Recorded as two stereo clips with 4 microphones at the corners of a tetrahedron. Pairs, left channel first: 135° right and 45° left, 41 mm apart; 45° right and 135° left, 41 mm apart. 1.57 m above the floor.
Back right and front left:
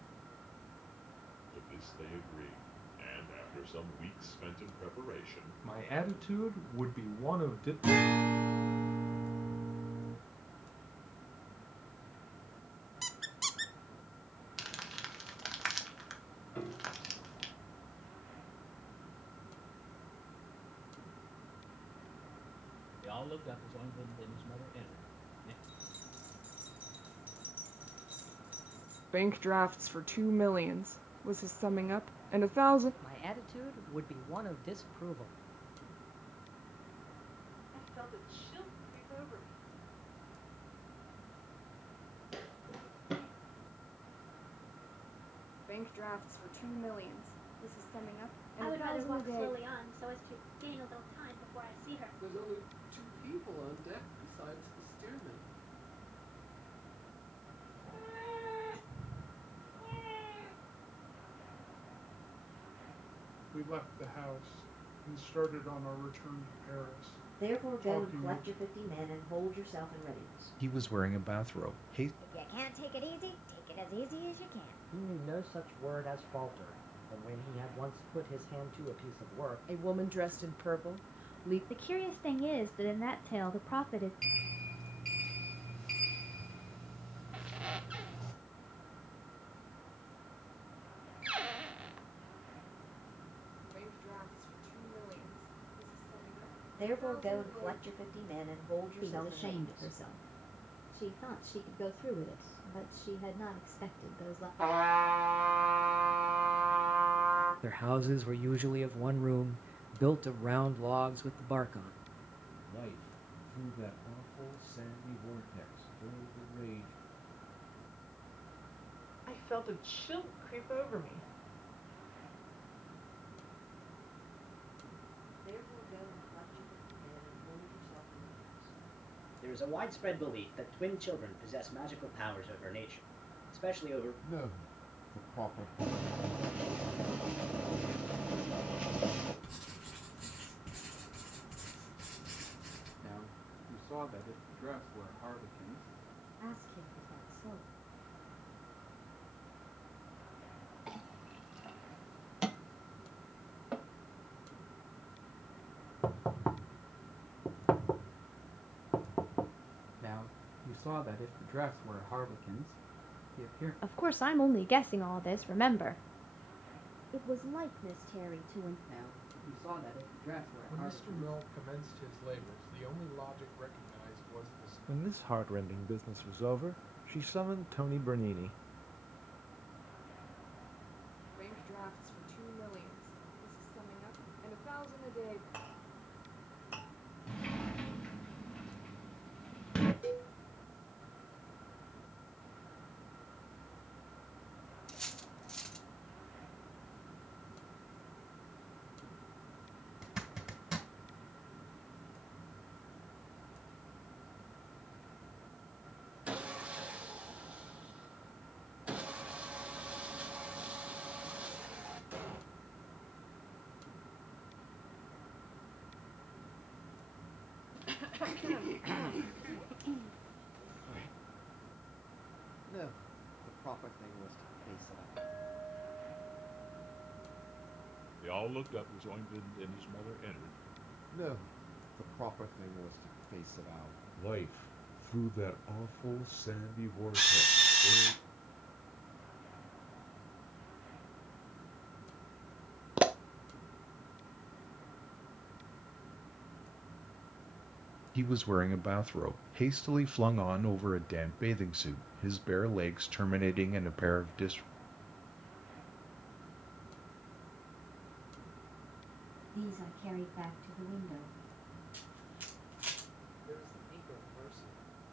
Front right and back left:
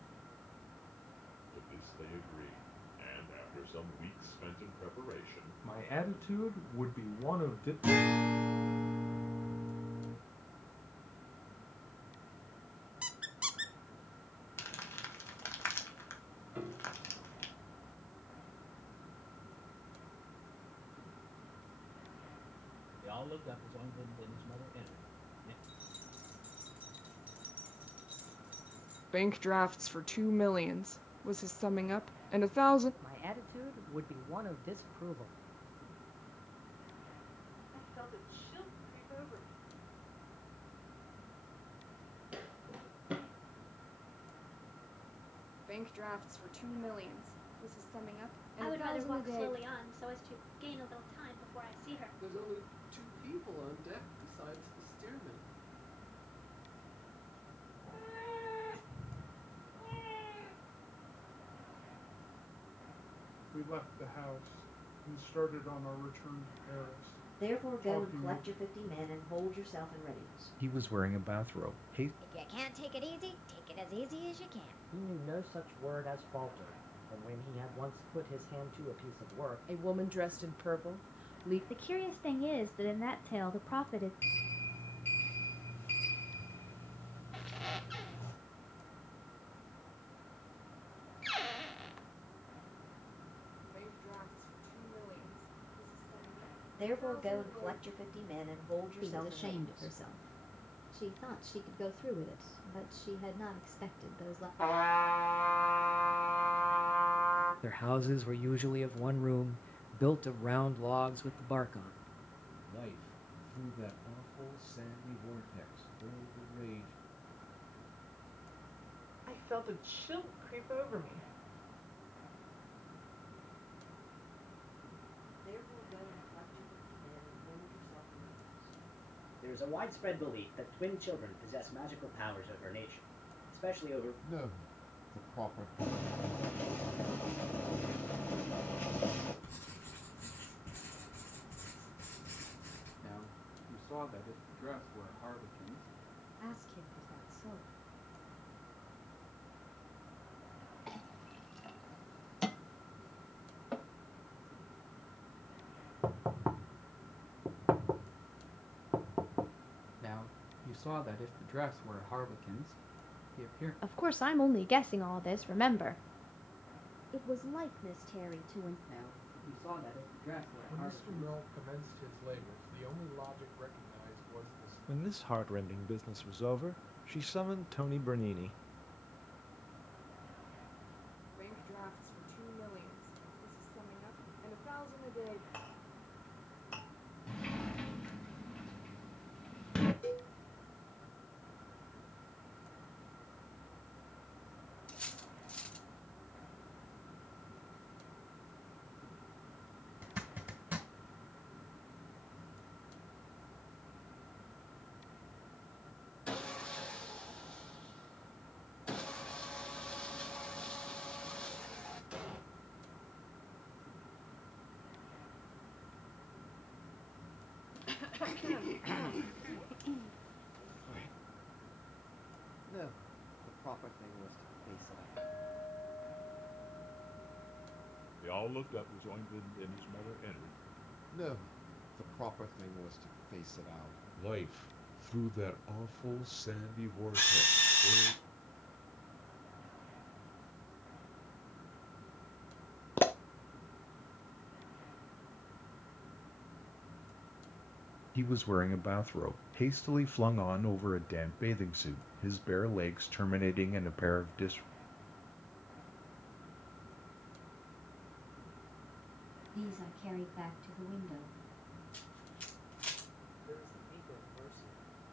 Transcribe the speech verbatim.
To this they agreed, and after some weeks spent in preparation... My attitude would be one of... Di They all looked up as Uncle and his mother entered. Bank drafts for two millions, was his summing up, and a thousand... My attitude would be one of disapproval. I felt a chill creep over me. Bank drafts for two millions, was his summing up, and I would rather walk slowly on so as to gain a little time before I see her. There's only two people on deck besides the steersman. We left the house and started on our return to Paris. Therefore go and collect your fifty men and hold yourself in readiness. He was wearing a bathrobe. Hey. If you can't take it easy, take it as easy as you can. He knew no such word as falter, and when he had once put his hand to a piece of work... A woman dressed in purple leaped... The curious thing is that in that tale the prophet is... Therefore go and collect your fifty men and hold yourself ashamed of herself. She thought she could go through with it, but she had not expected those... Their houses were usually of one room, built of round logs with the bark on. Life through that awful sandy vortex filled with rage. I felt a chill creep over me. Therefore go and collect your fifty men and hold yourself in readiness. There is a widespread belief that twin children possess magical powers over nature, especially over... No, the prophet. Now, you saw that if the dress were a harlequin's... Ask him, is that so? Now, you saw that if the dress were a harlequin's, the appearance... Of course, I'm only guessing all this, remember. It was like Miss Terry to win... Now, you saw that if the dress were a harlequin's... When Mister Mill commenced his labors, the only logic recognized was this... When this heart-rending business was over, she summoned Tony Bernini. Bank drafts for two millions, was his summing up, and a thousand a day... No, the proper thing was to face it up. They all looked up as Oeyvind and his mother entered. No, the proper thing was to face it out. Life through that awful sandy vortex. He was wearing a bathrobe, hastily flung on over a damp bathing suit, his bare legs terminating in a pair of dis... These I carried back to the window. There is the eagle of mercy,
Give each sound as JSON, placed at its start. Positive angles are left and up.
{"t": 1.5, "sound": "a man speaking", "azimuth_deg": -60, "distance_m": 4.5}
{"t": 5.6, "sound": "a man speaking", "azimuth_deg": -55, "distance_m": 1.2}
{"t": 7.8, "sound": "a guitar", "azimuth_deg": 85, "distance_m": 1.9}
{"t": 13.0, "sound": "a squeak", "azimuth_deg": 125, "distance_m": 0.6}
{"t": 14.6, "sound": "crumpling", "azimuth_deg": -45, "distance_m": 1.4}
{"t": 16.6, "sound": "a piano", "azimuth_deg": 175, "distance_m": 1.3}
{"t": 23.0, "sound": "a man speaking", "azimuth_deg": 125, "distance_m": 1.2}
{"t": 25.6, "sound": "keys jangling", "azimuth_deg": 85, "distance_m": 1.9}
{"t": 29.1, "sound": "a woman speaking", "azimuth_deg": 30, "distance_m": 0.6}
{"t": 33.0, "sound": "a man speaking", "azimuth_deg": 145, "distance_m": 0.8}
{"t": 37.7, "sound": "a woman speaking", "azimuth_deg": -15, "distance_m": 5.5}
{"t": 42.3, "sound": "footsteps", "azimuth_deg": 120, "distance_m": 1.8}
{"t": 45.7, "sound": "a woman speaking", "azimuth_deg": -150, "distance_m": 0.9}
{"t": 48.6, "sound": "a woman speaking", "azimuth_deg": 45, "distance_m": 2.5}
{"t": 52.2, "sound": "a woman speaking", "azimuth_deg": 85, "distance_m": 2.0}
{"t": 57.7, "sound": "a cat meowing", "azimuth_deg": 5, "distance_m": 4.0}
{"t": 63.5, "sound": "a man speaking", "azimuth_deg": -35, "distance_m": 2.5}
{"t": 67.4, "sound": "a woman speaking", "azimuth_deg": 25, "distance_m": 1.9}
{"t": 70.6, "sound": "a man speaking", "azimuth_deg": 150, "distance_m": 0.7}
{"t": 72.2, "sound": "a woman speaking", "azimuth_deg": -135, "distance_m": 0.7}
{"t": 74.9, "sound": "a man speaking", "azimuth_deg": 95, "distance_m": 1.1}
{"t": 79.7, "sound": "a woman speaking", "azimuth_deg": 85, "distance_m": 1.1}
{"t": 81.7, "sound": "a woman speaking", "azimuth_deg": -95, "distance_m": 0.7}
{"t": 84.2, "sound": "a sliding door", "azimuth_deg": -55, "distance_m": 4.0}
{"t": 87.3, "sound": "a squeak", "azimuth_deg": 40, "distance_m": 0.5}
{"t": 93.7, "sound": "a woman speaking", "azimuth_deg": -20, "distance_m": 3.5}
{"t": 96.8, "sound": "a woman speaking", "azimuth_deg": 70, "distance_m": 2.5}
{"t": 99.0, "sound": "a woman speaking", "azimuth_deg": -110, "distance_m": 1.1}
{"t": 104.6, "sound": "a trumpet", "azimuth_deg": -5, "distance_m": 3.5}
{"t": 107.6, "sound": "a man speaking", "azimuth_deg": 5, "distance_m": 0.7}
{"t": 112.7, "sound": "a man speaking", "azimuth_deg": -105, "distance_m": 1.3}
{"t": 119.3, "sound": "a woman speaking", "azimuth_deg": 165, "distance_m": 1.8}
{"t": 125.4, "sound": "a woman speaking", "azimuth_deg": 5, "distance_m": 3.5}
{"t": 129.4, "sound": "a man speaking", "azimuth_deg": -65, "distance_m": 3.5}
{"t": 134.2, "sound": "a man speaking", "azimuth_deg": -105, "distance_m": 1.3}
{"t": 135.8, "sound": "boiling", "azimuth_deg": -15, "distance_m": 3.0}
{"t": 139.4, "sound": "writing", "azimuth_deg": -35, "distance_m": 3.5}
{"t": 143.0, "sound": "a man speaking", "azimuth_deg": 5, "distance_m": 3.0}
{"t": 146.4, "sound": "a woman speaking", "azimuth_deg": 55, "distance_m": 2.0}
{"t": 150.9, "sound": "a clink", "azimuth_deg": 25, "distance_m": 0.9}
{"t": 156.0, "sound": "knocking", "azimuth_deg": 170, "distance_m": 0.6}
{"t": 160.0, "sound": "a man speaking", "azimuth_deg": 40, "distance_m": 2.0}
{"t": 163.8, "sound": "a woman speaking", "azimuth_deg": -100, "distance_m": 0.6}
{"t": 167.1, "sound": "a woman speaking", "azimuth_deg": 35, "distance_m": 0.5}
{"t": 168.9, "sound": "a man speaking", "azimuth_deg": 0, "distance_m": 2.5}
{"t": 170.7, "sound": "a man speaking", "azimuth_deg": 110, "distance_m": 1.7}
{"t": 174.9, "sound": "a man speaking", "azimuth_deg": 45, "distance_m": 0.5}
{"t": 181.4, "sound": "a woman speaking", "azimuth_deg": -75, "distance_m": 1.7}
{"t": 185.5, "sound": "a clink", "azimuth_deg": 5, "distance_m": 3.5}
{"t": 187.3, "sound": "a sliding door", "azimuth_deg": -90, "distance_m": 1.1}
{"t": 190.0, "sound": "a cowbell", "azimuth_deg": -5, "distance_m": 3.0}
{"t": 194.9, "sound": "cutlery clinking", "azimuth_deg": -75, "distance_m": 0.7}
{"t": 200.0, "sound": "a zipper", "azimuth_deg": 110, "distance_m": 2.0}
{"t": 206.3, "sound": "sawing", "azimuth_deg": 10, "distance_m": 1.1}
{"t": 212.1, "sound": "an explosion", "azimuth_deg": 75, "distance_m": 1.3}
{"t": 217.8, "sound": "throat clearing", "azimuth_deg": 5, "distance_m": 0.8}
{"t": 220.9, "sound": "typing on a keyboard", "azimuth_deg": 5, "distance_m": 3.0}
{"t": 222.7, "sound": "a man speaking", "azimuth_deg": -85, "distance_m": 1.1}
{"t": 225.2, "sound": "a clink", "azimuth_deg": -20, "distance_m": 5.0}
{"t": 228.2, "sound": "a man speaking", "azimuth_deg": -30, "distance_m": 0.7}
{"t": 231.1, "sound": "a man speaking", "azimuth_deg": 30, "distance_m": 1.2}
{"t": 234.2, "sound": "a man speaking", "azimuth_deg": -135, "distance_m": 1.0}
{"t": 237.1, "sound": "a drill", "azimuth_deg": -35, "distance_m": 5.0}
{"t": 243.0, "sound": "a pop", "azimuth_deg": -15, "distance_m": 0.6}
{"t": 248.2, "sound": "a man speaking", "azimuth_deg": -20, "distance_m": 0.8}
{"t": 259.5, "sound": "a woman speaking", "azimuth_deg": 75, "distance_m": 3.0}
{"t": 261.9, "sound": "a camera shutter", "azimuth_deg": 5, "distance_m": 2.5}
{"t": 263.5, "sound": "a man speaking", "azimuth_deg": -15, "distance_m": 5.0}